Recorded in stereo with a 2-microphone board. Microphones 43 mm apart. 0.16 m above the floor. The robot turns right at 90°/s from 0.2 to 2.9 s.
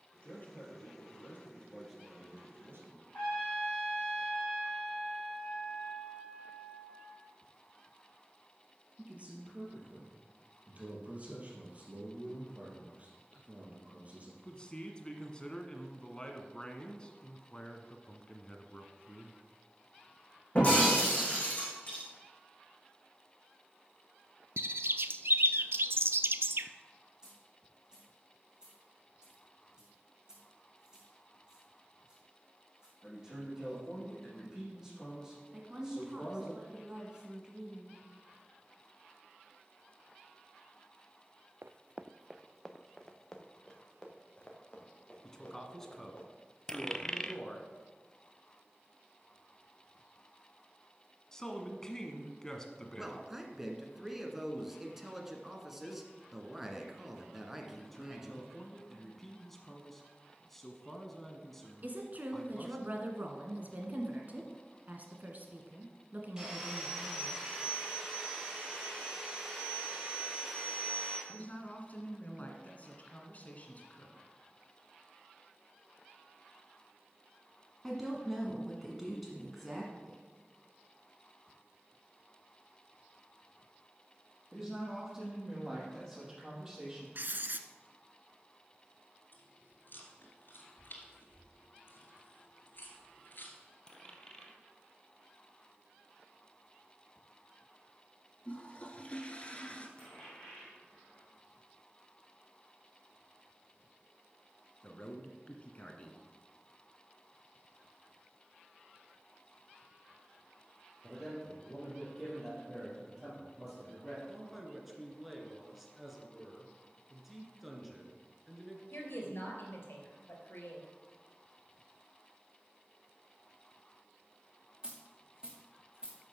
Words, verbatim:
He could see perfectly until a procession of slowly moving fireworks formed across his eyes. Could seeds be considered in the light of brains? Inquired the pumpkin-head abruptly. I return to California and repeat this promise so far as I arrive from a dream. He took off his coat, threw open the door. Solomon Kane, gasped the bear. Well, I've been to three of those intelligent offices, though why they call it that I can't imagine. California and repeat this promise. So far as I'm concerned. Is it true that your brother Roland has been converted? Asked the first speaker, looking at the room. It is not often in real life that such conversations occur. I don't know what they do to me exactly. It is not often in real life that such conversations. The road to Picardy. Evidently, the woman who had given that marriage to the temple must have regretted. All by which we lay was, as it were, a deep dungeon. And in a... Here he is not imitator, but creator.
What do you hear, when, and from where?
0.2 s a man speaking: 30° left, 3.5 m; by 3.0 s 90° right, 3.5 m
3.1 s a trumpet: 25° left (ahead or behind), 5 m
9.0 s a man speaking: 35° right (ahead or behind), 3.5 m
14.4 s a man speaking: 25° left (ahead or behind), 1.2 m
20.6 s breaking glass: 35° left (ahead or behind), 5.5 m
24.6 s a bird: 80° right, 0.5 m
27.2 s a dropped coin: 20° right (ahead or behind), 4 m
33.0 s a man speaking: centre (ahead or behind), 5.5 m
35.5 s a woman speaking: 20° right (ahead or behind), 1.2 m
41.6 s running footsteps: 65° right (ahead or behind), 0.5 m; by 46.2 s 25° left (ahead or behind), 4.5 m
45.2 s a man speaking: 10° left (ahead or behind), 1.6 m
46.7 s a dropped coin: 15° left (ahead or behind), 0.5 m
51.3 s a man speaking: 15° left (ahead or behind), 1.3 m
53.0 s a man speaking: 5° right (ahead or behind), 1.5 m
57.7 s a man speaking: 5° left (ahead or behind), 1.1 m
61.8 s a woman speaking: 40° right (ahead or behind), 1.7 m
66.4 s sawing: 15° right (ahead or behind), 3 m
71.3 s a woman speaking: 40° left (ahead or behind), 1.7 m
77.8 s a woman speaking: centre (ahead or behind), 1.5 m
84.5 s a woman speaking: 15° right (ahead or behind), 4 m
87.2 s writing: 55° right (ahead or behind), 0.6 m
89.3 s chewing: 55° left (ahead or behind), 2 m
93.9 s a dropped coin: 20° left (ahead or behind), 1.7 m
98.5 s a toilet flushing: 30° left (ahead or behind), 1.2 m
100.0 s a dropped coin: 25° left (ahead or behind), 4.5 m
104.8 s a man speaking: 30° left (ahead or behind), 1.4 m
111.0 s a man speaking: centre (ahead or behind), 4 m
114.3 s a man speaking: 5° right (ahead or behind), 2 m
118.9 s a woman speaking: 65° left (ahead or behind), 3 m
124.8 s a dropped coin: 15° right (ahead or behind), 1.9 m